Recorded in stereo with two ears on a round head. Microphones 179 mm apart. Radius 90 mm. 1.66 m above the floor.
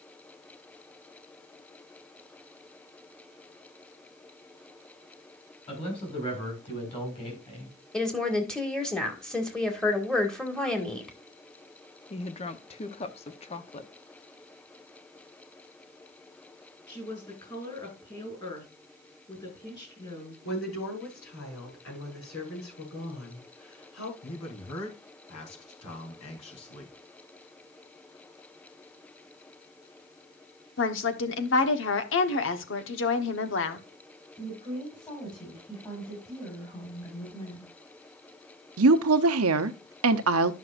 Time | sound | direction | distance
5.7 | a man speaking | 30° left (ahead or behind) | 7 m
7.9 | a woman speaking | 5° left (ahead or behind) | 1.9 m
12.1 | a woman speaking | 30° left (ahead or behind) | 1.0 m
16.9 | a woman speaking | 25° left (ahead or behind) | 6.5 m
20.4 | a woman speaking | 75° left (ahead or behind) | 6 m
24.2 | a man speaking | 90° left | 4 m
30.8 | a woman speaking | 65° left (ahead or behind) | 1.3 m
34.4 | a woman speaking | 25° left (ahead or behind) | 4.5 m
38.8 | a woman speaking | 80° right | 0.8 m